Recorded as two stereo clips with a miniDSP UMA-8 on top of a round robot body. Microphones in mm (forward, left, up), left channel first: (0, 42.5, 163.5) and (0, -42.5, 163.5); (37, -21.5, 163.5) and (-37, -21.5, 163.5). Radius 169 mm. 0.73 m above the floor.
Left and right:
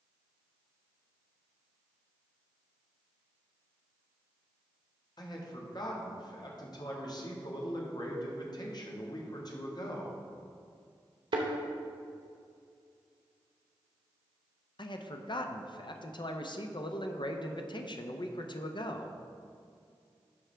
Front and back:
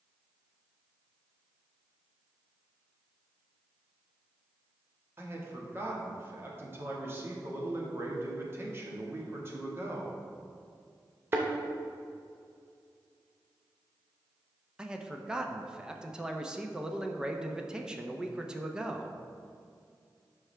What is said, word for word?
I had forgotten the fact until I received a little engraved invitation a week or two ago. I had forgotten the fact until I received the little engraved invitation a week or two ago.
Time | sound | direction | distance
5.2 | a man speaking | 125° left | 1.6 m
11.3 | a thud | 120° right | 0.7 m
14.8 | a man speaking | 105° left | 0.7 m